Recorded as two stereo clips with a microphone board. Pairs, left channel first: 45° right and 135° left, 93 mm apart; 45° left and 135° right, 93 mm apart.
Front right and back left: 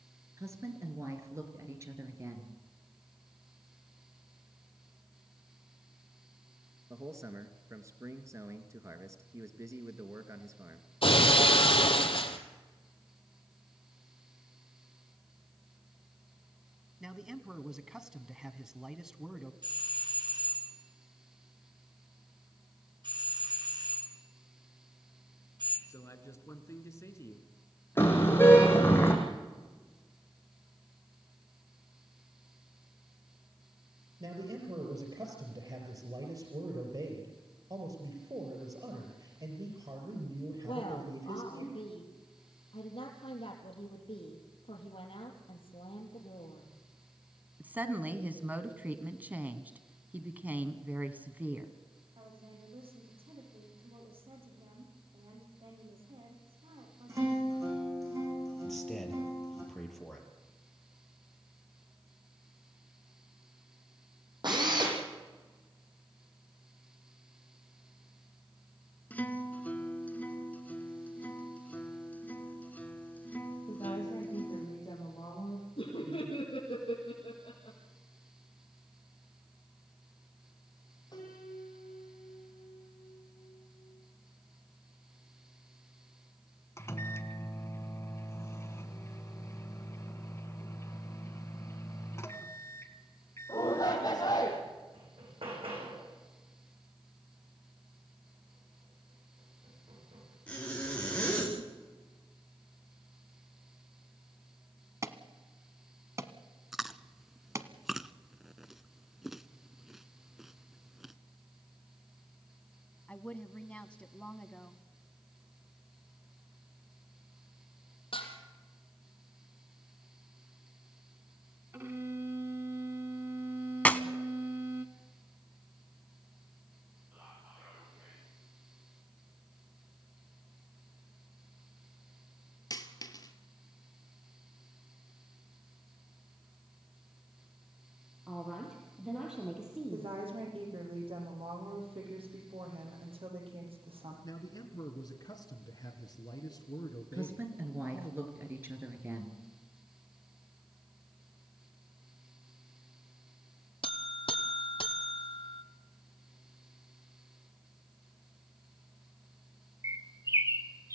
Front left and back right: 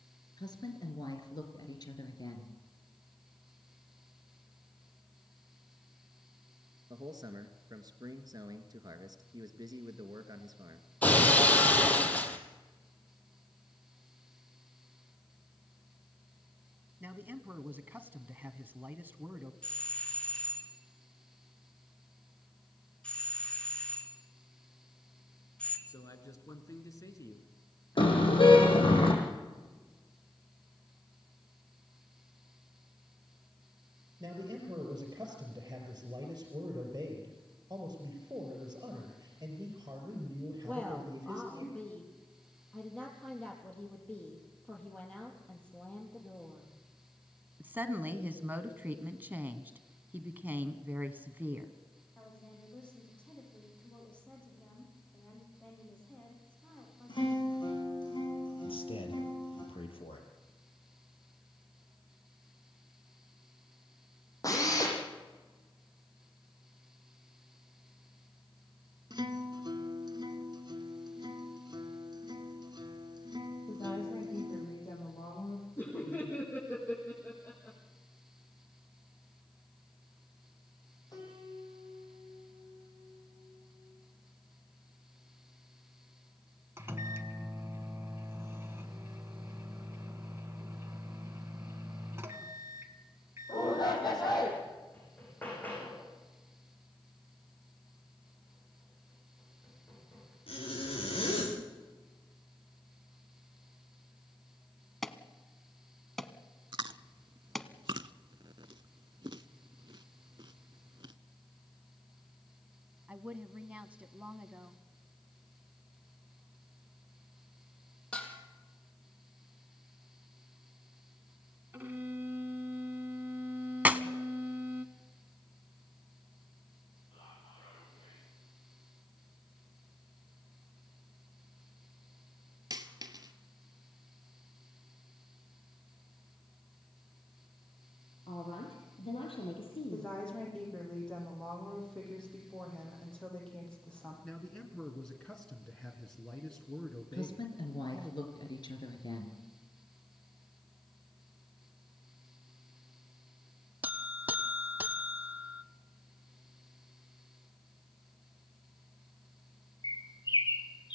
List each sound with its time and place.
0.4 s a woman speaking: 80° left, 3 m
6.9 s a man speaking: 170° right, 1.9 m
11.0 s breaking glass: 30° right, 2 m
17.0 s a man speaking: 155° right, 1.4 m
19.6 s a doorbell: 120° left, 3 m
25.9 s a man speaking: 5° left, 2.5 m
28.0 s a car horn: 25° left, 5 m
34.2 s a man speaking: 170° left, 4.5 m
40.6 s a woman speaking: 35° right, 4 m
47.6 s a woman speaking: straight behind, 1.5 m
52.1 s a woman speaking: 125° left, 8.5 m
57.1 s a guitar: 80° left, 8.5 m
58.6 s a man speaking: 45° left, 4.5 m
64.4 s a drill: 100° left, 6 m
69.1 s a guitar: 115° right, 1.9 m
73.7 s a woman speaking: 10° left, 6.5 m
75.8 s laughter: 25° right, 6 m
81.1 s a piano: straight ahead, 7 m
86.8 s a microwave: 85° right, 1.6 m
93.5 s a shout: 5° left, 5 m
94.9 s hammering: 115° left, 8 m
100.5 s a zipper: 35° left, 6.5 m
105.0 s an alarm: 130° left, 1.2 m
106.7 s chewing: 140° right, 0.6 m
113.1 s a woman speaking: 95° right, 1.0 m
118.1 s dishes clattering: 35° right, 4 m
121.7 s a violin: 175° left, 1.2 m
123.8 s a clap: 90° right, 0.9 m
127.1 s whispering: 65° left, 5 m
132.7 s a dropped coin: 90° right, 1.8 m
138.3 s a woman speaking: 55° left, 4 m
139.9 s a woman speaking: 125° left, 7 m
144.2 s a man speaking: 35° right, 2.5 m
147.1 s a woman speaking: 70° left, 3.5 m
153.8 s a buzzer: 65° right, 1.0 m
159.8 s a bird: 80° left, 2 m